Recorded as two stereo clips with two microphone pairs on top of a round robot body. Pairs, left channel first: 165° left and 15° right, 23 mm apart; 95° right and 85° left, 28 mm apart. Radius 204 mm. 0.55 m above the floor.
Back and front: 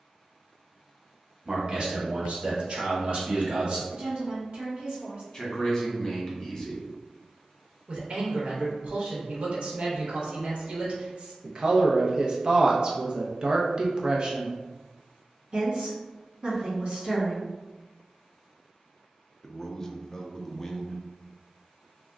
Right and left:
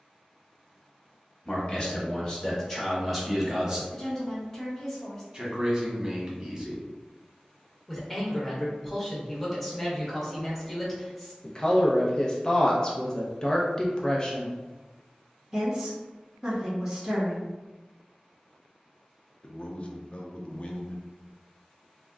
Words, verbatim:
Mark guessed at once that the child must be his godson. The gentleman turned his horse. Check raising made easy. With anger and repulsion he looked at Smerdyakov's emasculate... The color of his thoughts was a dark depression. Hence, nothing was stirring. It rose and fell with the wind.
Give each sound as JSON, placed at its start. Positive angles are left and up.
{"t": 1.4, "sound": "a man speaking", "azimuth_deg": -55, "distance_m": 1.4}
{"t": 3.9, "sound": "a woman speaking", "azimuth_deg": -10, "distance_m": 1.5}
{"t": 5.3, "sound": "a man speaking", "azimuth_deg": 120, "distance_m": 1.3}
{"t": 7.9, "sound": "a man speaking", "azimuth_deg": -5, "distance_m": 1.2}
{"t": 11.4, "sound": "a woman speaking", "azimuth_deg": -35, "distance_m": 0.7}
{"t": 15.5, "sound": "a woman speaking", "azimuth_deg": 15, "distance_m": 1.7}
{"t": 19.4, "sound": "a man speaking", "azimuth_deg": -130, "distance_m": 0.7}